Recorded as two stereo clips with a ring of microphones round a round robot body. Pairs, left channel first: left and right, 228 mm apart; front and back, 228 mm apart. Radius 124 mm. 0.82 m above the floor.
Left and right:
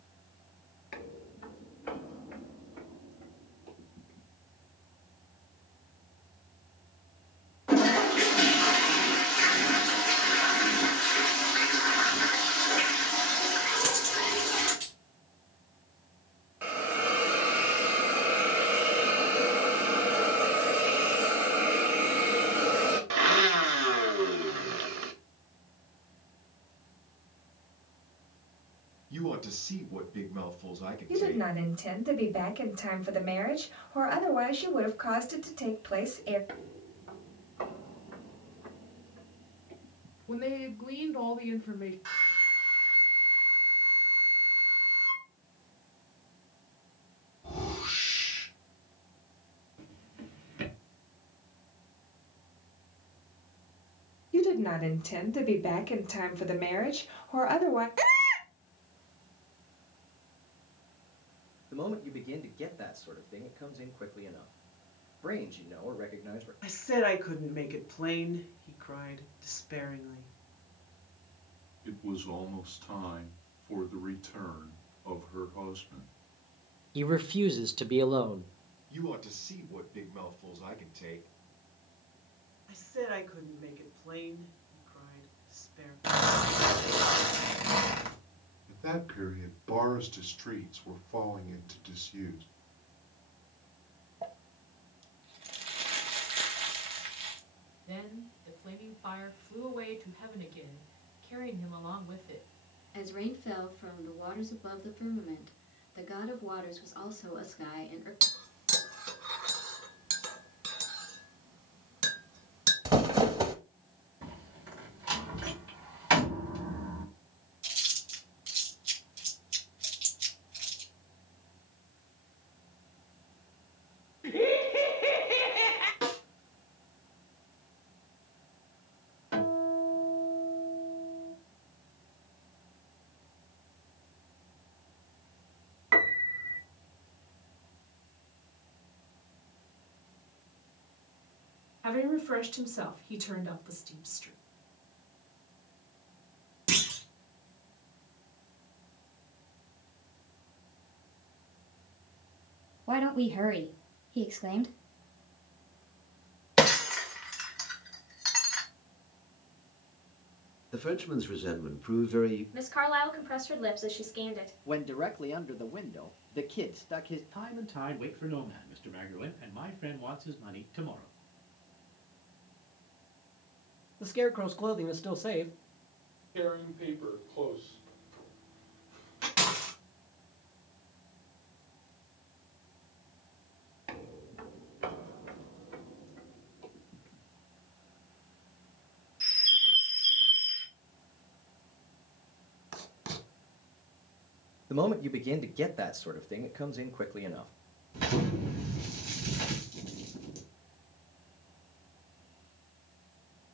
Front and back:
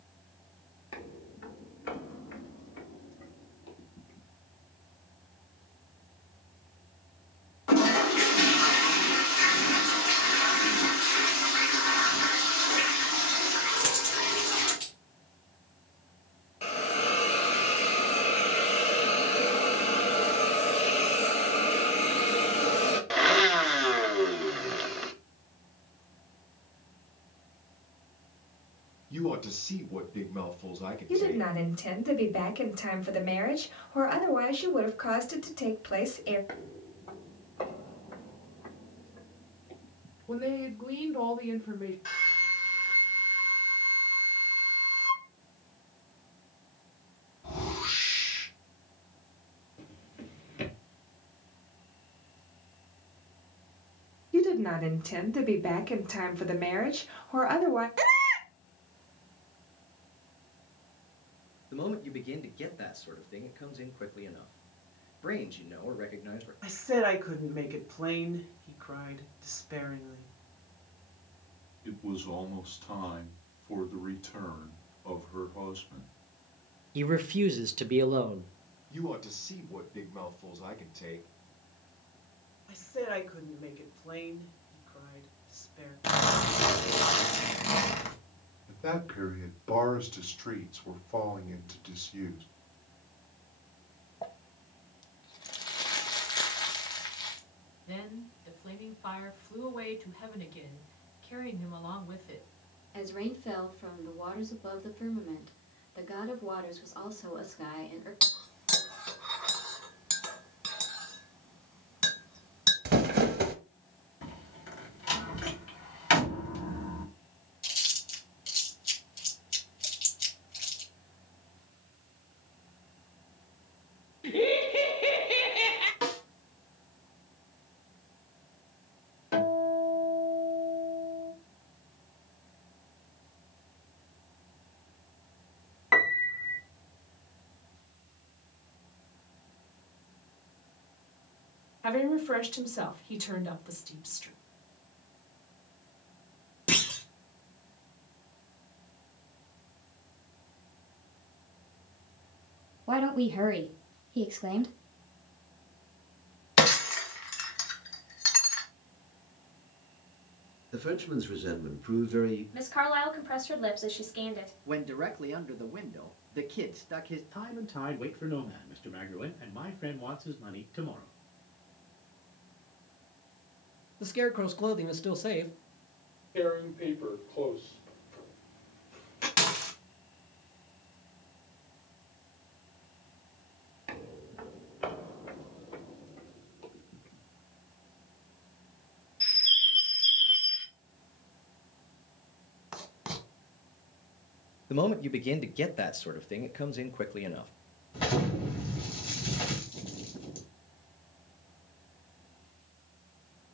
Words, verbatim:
You ought to see what big mouthfuls I can say. You did not intend to be back in time for the marriage, or otherwise you would have caused it to take place if... When they had gleaned all the information... You did not intend to be back in time for the marriage, or otherwise... The moment you begin to get that sort of thing, it comes in quickly enough. Brains, you know, are recognized... I said I couldn't make it plain, he cried despairingly. It was almost time for the return of her husband. He refuses to be alone. You ought to see what big mouthfuls I can take. I said I couldn't make it plain, he cried despairingly. At that period, bars to streets were falling into disuse. Then the flaming fire flew away to heaven again, carrying him along with it. As rain fell from the waters above the firmament, the god of waters was also a sky and earth. Having refreshed himself, he turned up the steep street. Why don't we hurry? He exclaimed. The Frenchman's resentment proved very... Miss Carlyle compressed her lips as she scanned it. When directly under the window, the kid stuck his... Time and tide wait for no man, Mister Magruin, and my friend wants his money tomorrow. The Scarecrow's clothing is still safe. Carrying paper close. The moment you begin to get that sort of thing, it comes in quickly enough.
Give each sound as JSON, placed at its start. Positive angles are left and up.
{"t": 0.9, "sound": "footsteps", "azimuth_deg": 60, "distance_m": 1.0}
{"t": 7.7, "sound": "a toilet flushing", "azimuth_deg": 0, "distance_m": 1.2}
{"t": 13.8, "sound": "a dropped coin", "azimuth_deg": -45, "distance_m": 3.5}
{"t": 16.6, "sound": "a hiss", "azimuth_deg": -15, "distance_m": 0.8}
{"t": 23.1, "sound": "a blender", "azimuth_deg": -90, "distance_m": 0.9}
{"t": 29.1, "sound": "a man speaking", "azimuth_deg": -65, "distance_m": 3.0}
{"t": 31.1, "sound": "a woman speaking", "azimuth_deg": -20, "distance_m": 2.0}
{"t": 36.5, "sound": "footsteps", "azimuth_deg": -55, "distance_m": 0.8}
{"t": 40.3, "sound": "a woman speaking", "azimuth_deg": 70, "distance_m": 1.0}
{"t": 42.0, "sound": "a flute", "azimuth_deg": -55, "distance_m": 1.3}
{"t": 47.4, "sound": "a whoosh", "azimuth_deg": 20, "distance_m": 1.0}
{"t": 49.8, "sound": "a drawer", "azimuth_deg": -55, "distance_m": 1.4}
{"t": 54.3, "sound": "a woman speaking", "azimuth_deg": 80, "distance_m": 1.0}
{"t": 58.0, "sound": "a baby crying", "azimuth_deg": -140, "distance_m": 0.5}
{"t": 61.7, "sound": "a man speaking", "azimuth_deg": -15, "distance_m": 1.1}
{"t": 66.6, "sound": "a woman speaking", "azimuth_deg": 105, "distance_m": 1.0}
{"t": 71.8, "sound": "a man speaking", "azimuth_deg": -60, "distance_m": 4.0}
{"t": 77.0, "sound": "a man speaking", "azimuth_deg": -150, "distance_m": 0.5}
{"t": 78.9, "sound": "a man speaking", "azimuth_deg": -70, "distance_m": 2.0}
{"t": 82.7, "sound": "a woman speaking", "azimuth_deg": -60, "distance_m": 1.6}
{"t": 86.0, "sound": "a zipper", "azimuth_deg": -40, "distance_m": 0.9}
{"t": 88.7, "sound": "a man speaking", "azimuth_deg": -45, "distance_m": 3.0}
{"t": 94.2, "sound": "crumpling", "azimuth_deg": -55, "distance_m": 0.6}
{"t": 97.9, "sound": "a woman speaking", "azimuth_deg": -35, "distance_m": 3.0}
{"t": 102.9, "sound": "a woman speaking", "azimuth_deg": 60, "distance_m": 1.3}
{"t": 108.2, "sound": "tapping", "azimuth_deg": -85, "distance_m": 1.3}
{"t": 112.8, "sound": "crumpling", "azimuth_deg": -155, "distance_m": 0.8}
{"t": 114.2, "sound": "a door slam", "azimuth_deg": -15, "distance_m": 1.9}
{"t": 117.6, "sound": "chewing", "azimuth_deg": -50, "distance_m": 3.5}
{"t": 124.2, "sound": "laughter", "azimuth_deg": 25, "distance_m": 0.6}
{"t": 126.0, "sound": "a snare drum", "azimuth_deg": -15, "distance_m": 2.0}
{"t": 129.3, "sound": "a guitar", "azimuth_deg": -45, "distance_m": 2.5}
{"t": 135.9, "sound": "a piano", "azimuth_deg": -90, "distance_m": 1.2}
{"t": 141.8, "sound": "a woman speaking", "azimuth_deg": -50, "distance_m": 3.0}
{"t": 146.7, "sound": "a clunk", "azimuth_deg": -85, "distance_m": 0.8}
{"t": 152.9, "sound": "a woman speaking", "azimuth_deg": -130, "distance_m": 1.0}
{"t": 156.6, "sound": "breaking glass", "azimuth_deg": 0, "distance_m": 0.9}
{"t": 160.7, "sound": "a man speaking", "azimuth_deg": 175, "distance_m": 1.1}
{"t": 162.5, "sound": "a woman speaking", "azimuth_deg": -65, "distance_m": 2.5}
{"t": 164.7, "sound": "a man speaking", "azimuth_deg": 150, "distance_m": 0.5}
{"t": 167.3, "sound": "a man speaking", "azimuth_deg": -75, "distance_m": 2.5}
{"t": 174.0, "sound": "a man speaking", "azimuth_deg": 15, "distance_m": 0.7}
{"t": 176.3, "sound": "tearing paper", "azimuth_deg": -50, "distance_m": 2.0}
{"t": 179.4, "sound": "dishes clattering", "azimuth_deg": -5, "distance_m": 1.6}
{"t": 183.9, "sound": "footsteps", "azimuth_deg": -140, "distance_m": 0.9}
{"t": 189.2, "sound": "a bird", "azimuth_deg": -65, "distance_m": 3.0}
{"t": 192.7, "sound": "writing", "azimuth_deg": -95, "distance_m": 0.9}
{"t": 194.7, "sound": "a man speaking", "azimuth_deg": -25, "distance_m": 0.5}
{"t": 197.9, "sound": "an explosion", "azimuth_deg": -65, "distance_m": 1.9}